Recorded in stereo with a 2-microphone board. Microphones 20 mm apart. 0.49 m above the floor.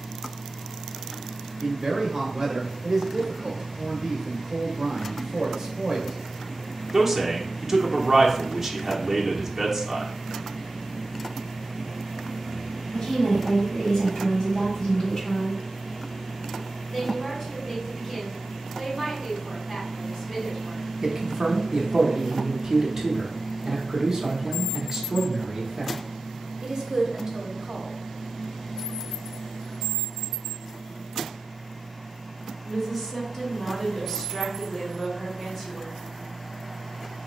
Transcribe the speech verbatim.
In very hot weather, it is difficult to corn beef in cold brine before it spoils. So saying, he took up a rifle which he had laid at his bedside. I came in at five degrees after I was adopted into a tribe. They were too big to begin. They might do for a fact when the smithers were. It confirmed the authority he imputed to her, and it produced on him an extraordinary effect. It is good until recalled. Missus Septon nodded abstractedly above her fancy work.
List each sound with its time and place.
1.6 s a man speaking: 25° right (ahead or behind), 1.2 m
6.9 s a man speaking: 15° right (ahead or behind), 0.7 m
12.9 s a woman speaking: 35° left (ahead or behind), 1.7 m
16.9 s a woman speaking: 20° left (ahead or behind), 2.5 m
21.0 s a man speaking: 35° right (ahead or behind), 0.9 m
26.6 s a woman speaking: 35° right (ahead or behind), 0.9 m
32.6 s a woman speaking: 20° left (ahead or behind), 1.4 m